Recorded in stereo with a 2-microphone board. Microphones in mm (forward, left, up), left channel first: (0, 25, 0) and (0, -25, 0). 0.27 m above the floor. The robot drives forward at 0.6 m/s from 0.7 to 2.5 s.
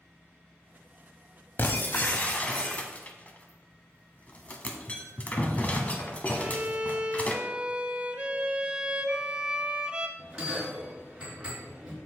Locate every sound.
1.6 s breaking glass: 45° left (ahead or behind), 0.8 m; by 7.3 s 30° left (ahead or behind), 1.1 m
6.3 s a violin: 20° right (ahead or behind), 0.7 m
10.2 s a bell: 20° right (ahead or behind), 4 m